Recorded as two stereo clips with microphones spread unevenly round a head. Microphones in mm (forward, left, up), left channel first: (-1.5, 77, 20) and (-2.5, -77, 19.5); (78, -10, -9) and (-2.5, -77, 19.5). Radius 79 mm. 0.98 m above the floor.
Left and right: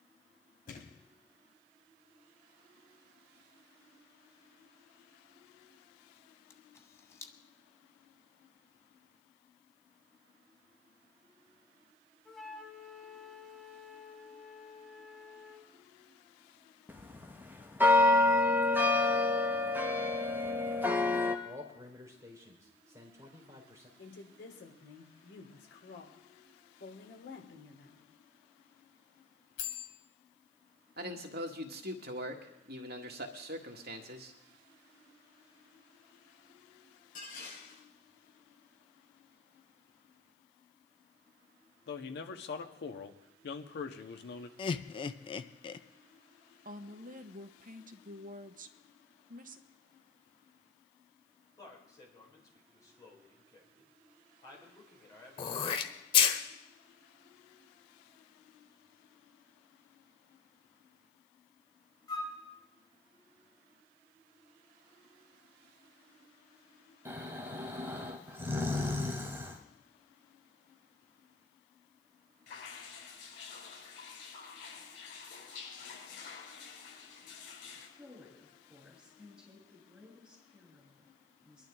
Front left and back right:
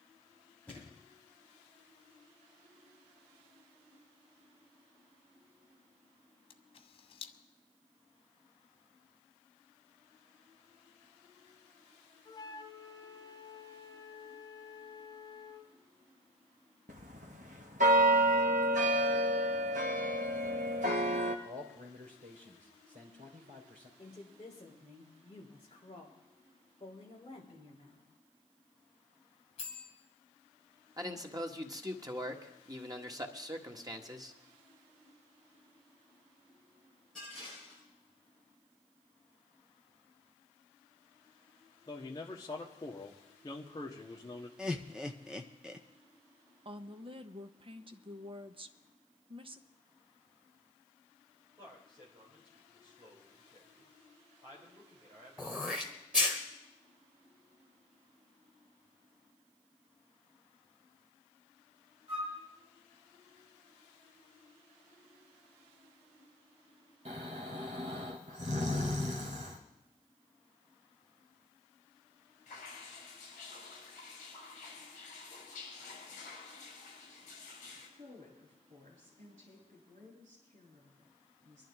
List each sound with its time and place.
0.7 s a thud: 125° left, 3 m
6.5 s a camera shutter: 25° left, 1.1 m
12.2 s a flute: 5° left, 1.4 m
16.9 s a bell: 165° right, 1.2 m
21.4 s a man speaking: 165° right, 4 m
24.0 s a woman speaking: 100° left, 3 m
29.6 s a bell: 100° left, 2.5 m
31.0 s a man speaking: 80° right, 1.7 m
37.1 s dishes clattering: 125° left, 9.5 m
41.9 s a man speaking: 105° left, 1.4 m
44.6 s laughter: 115° left, 0.8 m
46.6 s a woman speaking: 100° right, 0.9 m
51.6 s a man speaking: 160° left, 4.5 m
55.4 s throat clearing: 145° left, 1.1 m
62.1 s a flute: 155° left, 3.5 m
67.0 s snoring: 165° right, 2.0 m
72.5 s dripping: 75° left, 6.5 m
78.0 s a woman speaking: 175° right, 7.5 m